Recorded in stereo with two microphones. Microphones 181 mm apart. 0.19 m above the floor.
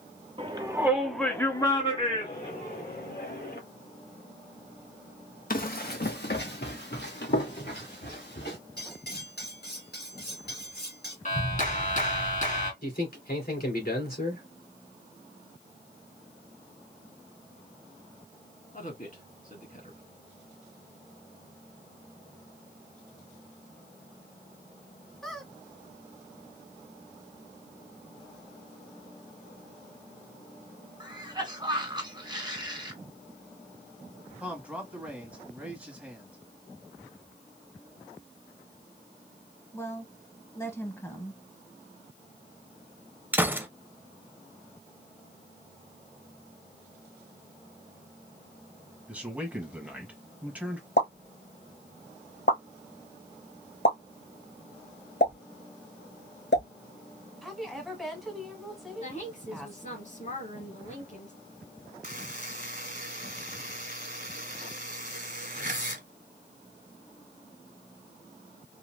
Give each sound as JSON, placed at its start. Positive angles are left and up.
{"t": 0.4, "sound": "a shout", "side_deg": -30, "distance_m": 1.3}
{"t": 5.5, "sound": "running footsteps", "side_deg": 50, "distance_m": 0.6}
{"t": 8.8, "sound": "cutlery clinking", "side_deg": 65, "distance_m": 2.5}
{"t": 11.2, "sound": "a clap", "side_deg": 45, "distance_m": 2.0}
{"t": 12.8, "sound": "a man speaking", "side_deg": 60, "distance_m": 2.5}
{"t": 18.7, "sound": "a man speaking", "side_deg": 50, "distance_m": 2.5}
{"t": 25.2, "sound": "a squeak", "side_deg": 0, "distance_m": 0.9}
{"t": 31.0, "sound": "a cough", "side_deg": -25, "distance_m": 1.7}
{"t": 34.4, "sound": "a man speaking", "side_deg": -5, "distance_m": 1.6}
{"t": 39.7, "sound": "a woman speaking", "side_deg": 15, "distance_m": 1.1}
{"t": 43.3, "sound": "a gunshot", "side_deg": -10, "distance_m": 0.7}
{"t": 49.1, "sound": "a man speaking", "side_deg": -10, "distance_m": 1.1}
{"t": 51.0, "sound": "a pop", "side_deg": 75, "distance_m": 1.7}
{"t": 57.4, "sound": "a woman speaking", "side_deg": 0, "distance_m": 1.4}
{"t": 59.0, "sound": "a woman speaking", "side_deg": 45, "distance_m": 1.9}
{"t": 62.0, "sound": "a buzzer", "side_deg": -50, "distance_m": 1.3}